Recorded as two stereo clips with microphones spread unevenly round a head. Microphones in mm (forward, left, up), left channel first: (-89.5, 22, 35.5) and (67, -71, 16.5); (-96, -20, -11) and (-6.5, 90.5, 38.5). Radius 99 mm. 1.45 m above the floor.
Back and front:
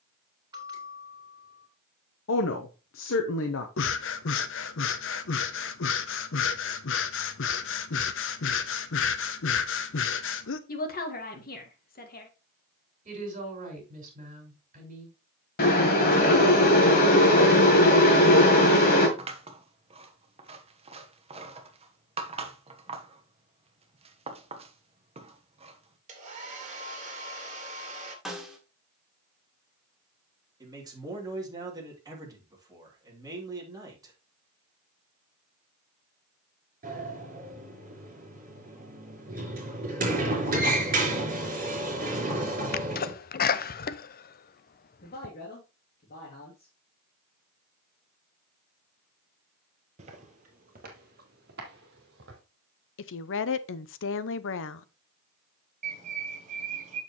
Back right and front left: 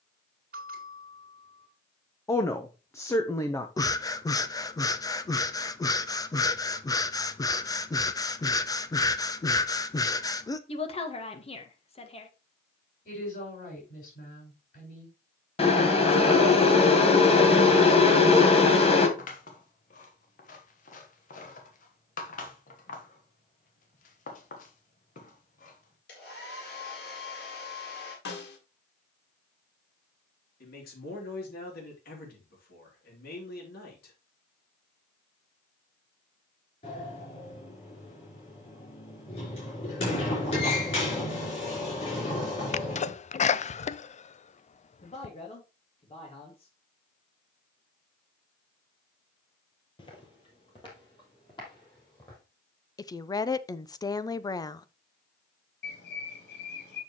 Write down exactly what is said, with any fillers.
Oh no, certainly not. You will tell her I am here, said Harry. It is all right, Miss Ma'am. I mean, It makes more noise now than it ever did before, and mainly at night. Goodbye, Gretel. Goodbye, Hans. If you read it in Stanley Brown.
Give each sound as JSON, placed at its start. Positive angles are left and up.
{"t": 0.5, "sound": "a bell", "azimuth_deg": 45, "distance_m": 2.0}
{"t": 2.3, "sound": "a woman speaking", "azimuth_deg": 160, "distance_m": 1.0}
{"t": 3.8, "sound": "breathing", "azimuth_deg": 160, "distance_m": 0.8}
{"t": 10.7, "sound": "a woman speaking", "azimuth_deg": -170, "distance_m": 2.0}
{"t": 13.1, "sound": "a woman speaking", "azimuth_deg": -80, "distance_m": 5.5}
{"t": 15.6, "sound": "boiling", "azimuth_deg": 175, "distance_m": 2.5}
{"t": 19.2, "sound": "scissors", "azimuth_deg": -90, "distance_m": 1.2}
{"t": 26.1, "sound": "a hair dryer", "azimuth_deg": -80, "distance_m": 2.5}
{"t": 28.2, "sound": "a snare drum", "azimuth_deg": -125, "distance_m": 1.7}
{"t": 30.6, "sound": "a man speaking", "azimuth_deg": -100, "distance_m": 3.0}
{"t": 36.8, "sound": "a sliding door", "azimuth_deg": -75, "distance_m": 4.5}
{"t": 42.7, "sound": "a sneeze", "azimuth_deg": -170, "distance_m": 0.6}
{"t": 45.0, "sound": "a man speaking", "azimuth_deg": -175, "distance_m": 2.5}
{"t": 50.0, "sound": "footsteps", "azimuth_deg": -55, "distance_m": 1.6}
{"t": 53.0, "sound": "a woman speaking", "azimuth_deg": 165, "distance_m": 0.7}
{"t": 55.8, "sound": "a bird", "azimuth_deg": -80, "distance_m": 3.0}